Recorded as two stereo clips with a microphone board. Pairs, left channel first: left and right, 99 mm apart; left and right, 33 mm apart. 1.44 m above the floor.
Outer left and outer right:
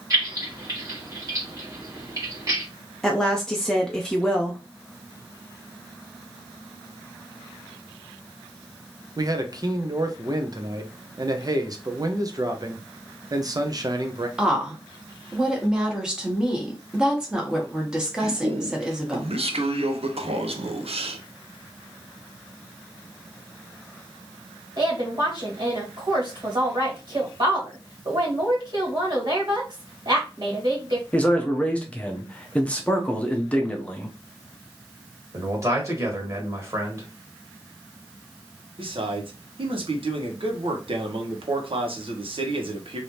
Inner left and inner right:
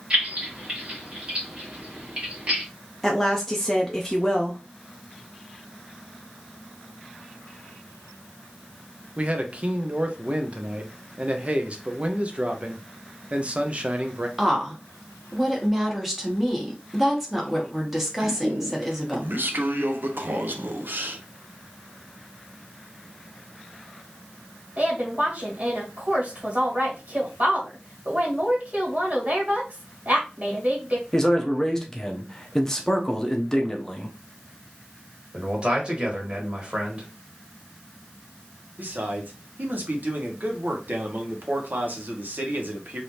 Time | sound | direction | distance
0.1 | keys jangling | 35° right (ahead or behind) | 1.6 m
3.0 | a woman speaking | 5° left (ahead or behind) | 0.5 m
9.2 | a man speaking | 40° right (ahead or behind) | 0.7 m
14.4 | a woman speaking | 10° right (ahead or behind) | 1.2 m
18.2 | a man speaking | 85° right | 0.7 m
24.8 | a woman speaking | 50° right (ahead or behind) | 2.0 m
31.1 | a man speaking | 10° left (ahead or behind) | 0.8 m
35.3 | a man speaking | 30° right (ahead or behind) | 1.5 m
38.8 | a man speaking | 65° right (ahead or behind) | 1.0 m